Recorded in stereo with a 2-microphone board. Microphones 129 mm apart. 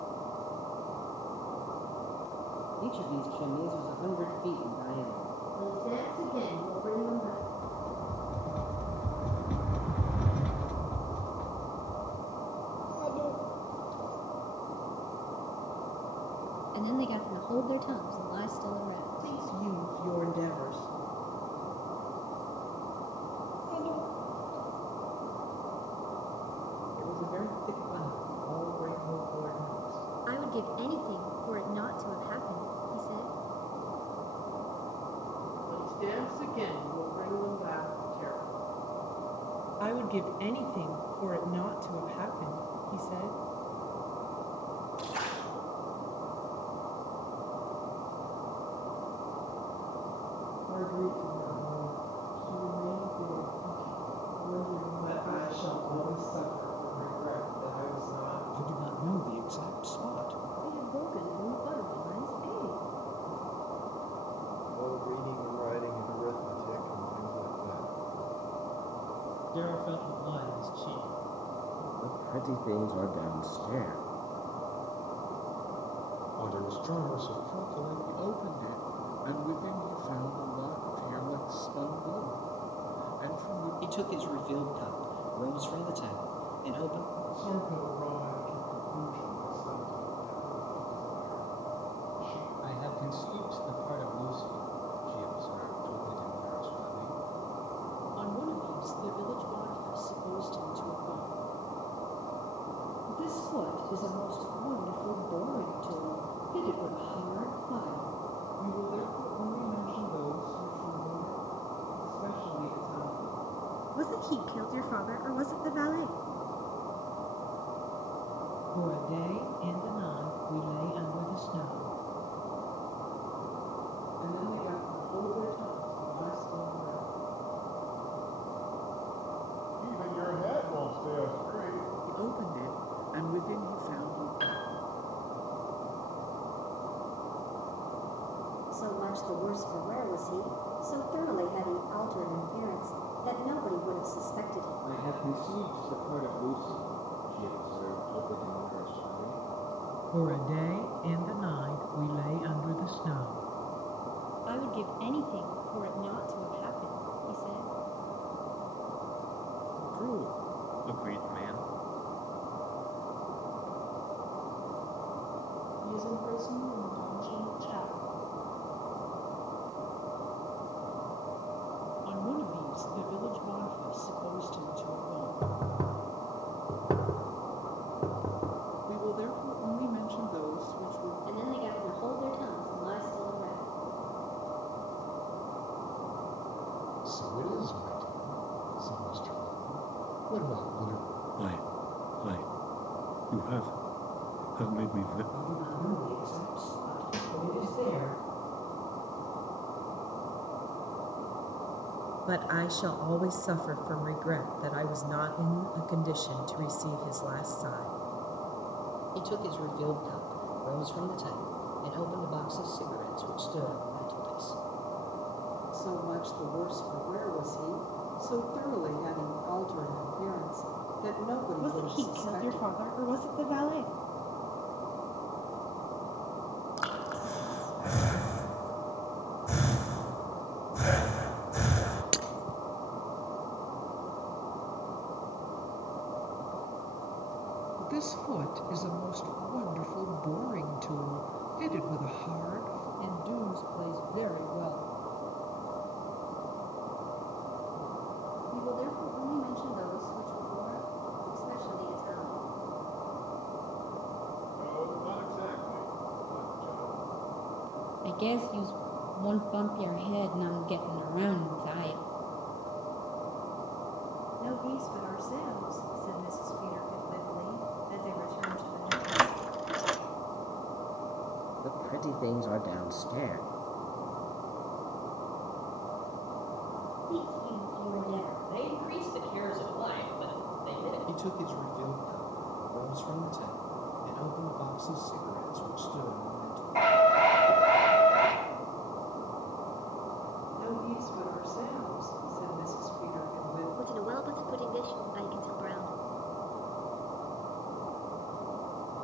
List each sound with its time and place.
2.8 s a man speaking: 45° left (ahead or behind), 2.5 m
5.6 s a woman speaking: 30° left (ahead or behind), 7 m
7.4 s a rattle: 10° right (ahead or behind), 1.5 m
12.8 s a child speaking: 40° left (ahead or behind), 3.5 m
16.7 s a woman speaking: 40° left (ahead or behind), 1.8 m
19.2 s a woman speaking: 75° left (ahead or behind), 5.5 m
23.5 s a child speaking: 65° left (ahead or behind), 8.5 m
27.0 s a woman speaking: 30° left (ahead or behind), 2.5 m
30.3 s a woman speaking: 30° right (ahead or behind), 1.2 m
35.7 s a woman speaking: 65° left (ahead or behind), 7 m
39.8 s a woman speaking: 20° left (ahead or behind), 2.5 m
45.0 s a splash: 65° left (ahead or behind), 9 m
50.7 s a woman speaking: 30° left (ahead or behind), 4 m
55.0 s a woman speaking: 70° left (ahead or behind), 10 m
58.5 s a woman speaking: 55° left (ahead or behind), 3 m
60.6 s a woman speaking: 25° left (ahead or behind), 2 m
64.7 s a man speaking: 25° left (ahead or behind), 2.5 m
69.5 s a man speaking: 35° left (ahead or behind), 4.5 m
72.0 s a man speaking: 25° left (ahead or behind), 1.2 m
76.4 s a man speaking: 40° left (ahead or behind), 4 m
78.1 s a woman speaking: 30° left (ahead or behind), 1.7 m
83.8 s a man speaking: 55° left (ahead or behind), 3.5 m
87.1 s a man speaking: 85° left, 8.5 m
92.6 s a man speaking: 35° left (ahead or behind), 4 m
98.2 s a woman speaking: 45° left (ahead or behind), 4.5 m
103.1 s a woman speaking: 50° left (ahead or behind), 3.5 m
108.6 s a woman speaking: 80° left, 6 m
114.0 s a woman speaking: 25° left (ahead or behind), 1.6 m
118.7 s a woman speaking: 65° left (ahead or behind), 4 m
124.2 s a woman speaking: 30° left (ahead or behind), 8.5 m
129.8 s a man speaking: 30° left (ahead or behind), 3 m
132.1 s a woman speaking: 25° right (ahead or behind), 1.3 m
134.4 s a piano: 50° left (ahead or behind), 8 m
138.7 s a woman speaking: 55° left (ahead or behind), 5.5 m
144.8 s a man speaking: 70° left (ahead or behind), 3.5 m
150.1 s a woman speaking: 10° right (ahead or behind), 1.5 m
154.5 s a woman speaking: 60° left (ahead or behind), 2.5 m
159.9 s a man speaking: 10° left (ahead or behind), 1.4 m
165.8 s a woman speaking: 30° left (ahead or behind), 5 m
172.1 s a woman speaking: 60° left (ahead or behind), 3 m
175.4 s knocking: 35° right (ahead or behind), 1.7 m
178.9 s a woman speaking: 25° right (ahead or behind), 1.6 m
181.3 s a woman speaking: 45° left (ahead or behind), 3.5 m
187.1 s a man speaking: 40° left (ahead or behind), 5 m
191.4 s a man speaking: centre (ahead or behind), 1.2 m
195.3 s a woman speaking: 60° left (ahead or behind), 9.5 m
197.1 s a thud: 75° left (ahead or behind), 6.5 m
202.3 s a woman speaking: 30° right (ahead or behind), 1.2 m
209.2 s a man speaking: 35° left (ahead or behind), 3 m
215.7 s a woman speaking: 50° left (ahead or behind), 4.5 m
221.6 s a woman speaking: 45° left (ahead or behind), 2.5 m
226.8 s breathing: 20° left (ahead or behind), 2 m
232.1 s breaking glass: 45° right (ahead or behind), 0.9 m
237.8 s a woman speaking: 5° left (ahead or behind), 2 m
243.0 s a woman speaking: 50° left (ahead or behind), 1.6 m
248.5 s a woman speaking: 70° left (ahead or behind), 6 m
254.5 s a man speaking: 70° left (ahead or behind), 6 m
258.0 s a woman speaking: 45° left (ahead or behind), 2.5 m
264.4 s a woman speaking: 65° left (ahead or behind), 5.5 m
268.4 s keys jangling: 5° right (ahead or behind), 0.8 m
271.6 s a man speaking: 30° left (ahead or behind), 1.3 m
277.1 s a woman speaking: 50° left (ahead or behind), 8.5 m
278.5 s a man speaking: 60° left (ahead or behind), 9.5 m
281.1 s a man speaking: 70° left (ahead or behind), 3.5 m
286.8 s a scream: 55° left (ahead or behind), 6 m
290.6 s a woman speaking: 50° left (ahead or behind), 7.5 m
293.8 s a woman speaking: 15° right (ahead or behind), 1.2 m